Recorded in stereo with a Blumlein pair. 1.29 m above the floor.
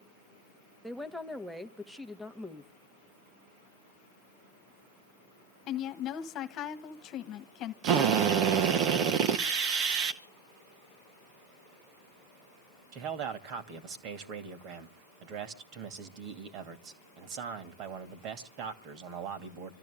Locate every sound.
0.8 s a woman speaking: 5° right, 1.5 m
5.7 s a woman speaking: 35° left, 1.8 m
7.8 s a drill: 40° right, 1.5 m
12.9 s a man speaking: 40° right, 2.5 m